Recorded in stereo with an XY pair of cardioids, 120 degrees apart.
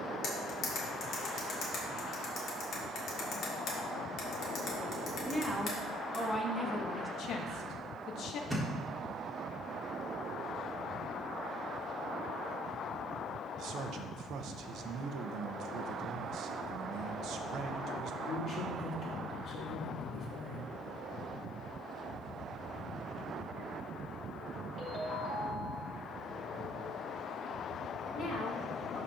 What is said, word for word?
Now, align everyone's chest, the chest. The sergeant thrust his needle gun through the glass, and the man sprang to his position. Now,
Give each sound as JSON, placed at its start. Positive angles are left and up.
{"t": 0.2, "sound": "cutlery clinking", "azimuth_deg": 60, "distance_m": 2.0}
{"t": 5.2, "sound": "a woman speaking", "azimuth_deg": -5, "distance_m": 1.6}
{"t": 7.2, "sound": "a woman speaking", "azimuth_deg": 60, "distance_m": 1.1}
{"t": 8.5, "sound": "a thud", "azimuth_deg": -15, "distance_m": 1.6}
{"t": 13.6, "sound": "a man speaking", "azimuth_deg": -70, "distance_m": 0.8}
{"t": 18.2, "sound": "a man speaking", "azimuth_deg": 50, "distance_m": 3.0}
{"t": 24.8, "sound": "a ringtone", "azimuth_deg": 40, "distance_m": 2.0}
{"t": 28.1, "sound": "a woman speaking", "azimuth_deg": 55, "distance_m": 1.8}